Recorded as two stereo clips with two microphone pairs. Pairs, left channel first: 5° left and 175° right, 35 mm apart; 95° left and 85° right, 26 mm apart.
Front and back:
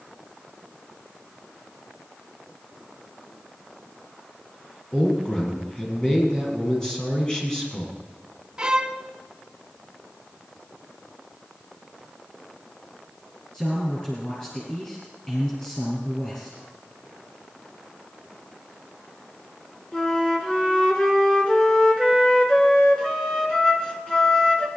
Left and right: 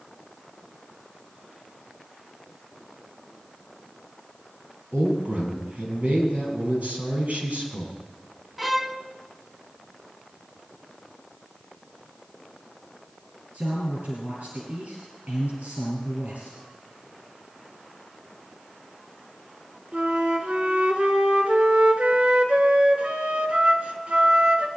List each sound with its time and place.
4.9 s a man speaking: 55° right, 6 m
8.6 s a violin: 170° right, 0.8 m
13.5 s a man speaking: 60° right, 4.5 m
19.9 s a flute: 55° right, 1.7 m